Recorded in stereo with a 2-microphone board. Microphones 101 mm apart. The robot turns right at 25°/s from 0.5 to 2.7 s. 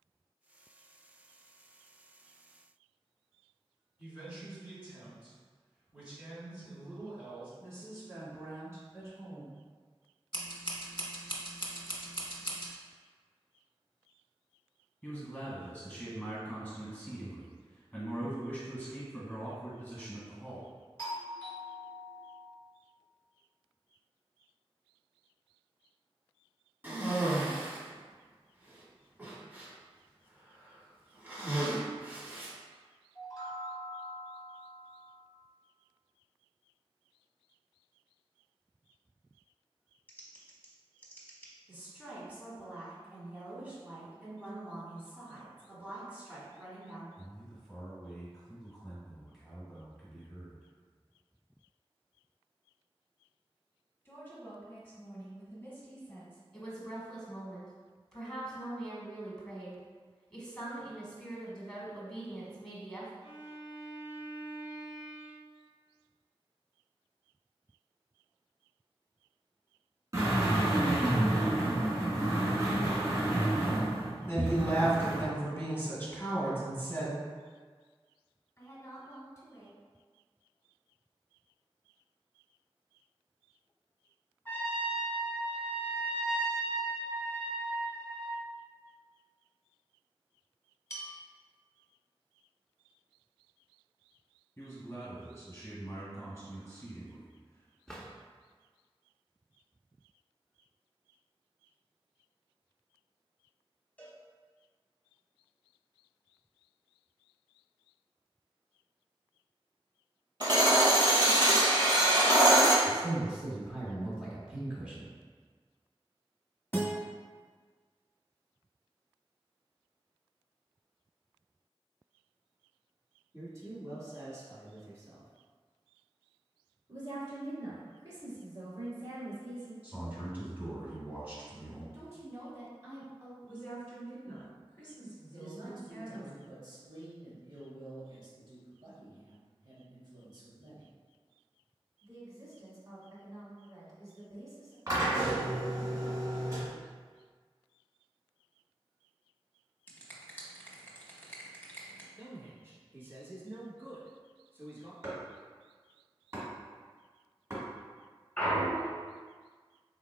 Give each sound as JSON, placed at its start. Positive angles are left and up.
{"t": 4.0, "sound": "a man speaking", "side_deg": -15, "distance_m": 1.7}
{"t": 7.6, "sound": "a woman speaking", "side_deg": -30, "distance_m": 1.3}
{"t": 10.3, "sound": "scissors", "side_deg": 55, "distance_m": 0.7}
{"t": 15.0, "sound": "a man speaking", "side_deg": 15, "distance_m": 1.5}
{"t": 21.0, "sound": "a doorbell", "side_deg": 20, "distance_m": 1.8}
{"t": 26.8, "sound": "a cough", "side_deg": -20, "distance_m": 1.2}
{"t": 33.1, "sound": "a chime", "side_deg": 40, "distance_m": 1.2}
{"t": 40.1, "sound": "typing on a keyboard", "side_deg": 20, "distance_m": 0.8}
{"t": 41.7, "sound": "a woman speaking", "side_deg": -15, "distance_m": 1.4}
{"t": 47.2, "sound": "a man speaking", "side_deg": 0, "distance_m": 1.5}
{"t": 54.0, "sound": "a woman speaking", "side_deg": 20, "distance_m": 1.3}
{"t": 56.5, "sound": "a woman speaking", "side_deg": 5, "distance_m": 1.2}
{"t": 63.2, "sound": "a violin", "side_deg": -45, "distance_m": 1.5}
{"t": 70.1, "sound": "a drill", "side_deg": -35, "distance_m": 1.9}
{"t": 74.3, "sound": "a woman speaking", "side_deg": 25, "distance_m": 1.6}
{"t": 78.6, "sound": "a woman speaking", "side_deg": 30, "distance_m": 1.2}
{"t": 84.5, "sound": "a trumpet", "side_deg": 20, "distance_m": 1.2}
{"t": 90.9, "sound": "a bell", "side_deg": 30, "distance_m": 1.1}
{"t": 94.6, "sound": "a man speaking", "side_deg": 25, "distance_m": 1.7}
{"t": 97.9, "sound": "a drawer", "side_deg": 5, "distance_m": 0.7}
{"t": 104.0, "sound": "a cowbell", "side_deg": 15, "distance_m": 1.0}
{"t": 110.4, "sound": "hammering", "side_deg": -50, "distance_m": 1.2}
{"t": 112.8, "sound": "a man speaking", "side_deg": -10, "distance_m": 1.3}
{"t": 116.7, "sound": "a guitar", "side_deg": 20, "distance_m": 1.3}
{"t": 123.3, "sound": "a man speaking", "side_deg": -30, "distance_m": 1.2}
{"t": 126.9, "sound": "a woman speaking", "side_deg": -45, "distance_m": 1.8}
{"t": 129.8, "sound": "a man speaking", "side_deg": -20, "distance_m": 1.7}
{"t": 131.9, "sound": "a woman speaking", "side_deg": -30, "distance_m": 1.4}
{"t": 133.4, "sound": "a woman speaking", "side_deg": 25, "distance_m": 1.1}
{"t": 135.3, "sound": "a man speaking", "side_deg": -55, "distance_m": 2.0}
{"t": 142.0, "sound": "a woman speaking", "side_deg": -40, "distance_m": 1.6}
{"t": 144.9, "sound": "a drill", "side_deg": -35, "distance_m": 2.0}
{"t": 149.9, "sound": "a finger snap", "side_deg": 20, "distance_m": 0.8}
{"t": 152.2, "sound": "a man speaking", "side_deg": -25, "distance_m": 1.0}
{"t": 155.0, "sound": "chopping", "side_deg": -30, "distance_m": 1.6}
{"t": 158.4, "sound": "a clunk", "side_deg": 20, "distance_m": 0.9}